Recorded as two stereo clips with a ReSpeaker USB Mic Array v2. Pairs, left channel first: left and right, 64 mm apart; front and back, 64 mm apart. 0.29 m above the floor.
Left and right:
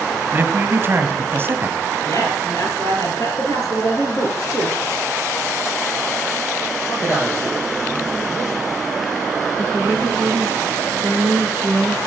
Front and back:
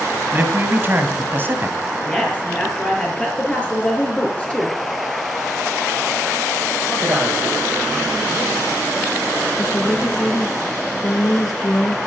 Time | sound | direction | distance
0.3 | a man speaking | 130° right | 1.5 m
2.0 | a woman speaking | 70° left | 5 m
6.9 | a man speaking | 130° left | 8.5 m
9.6 | a woman speaking | 20° left | 4 m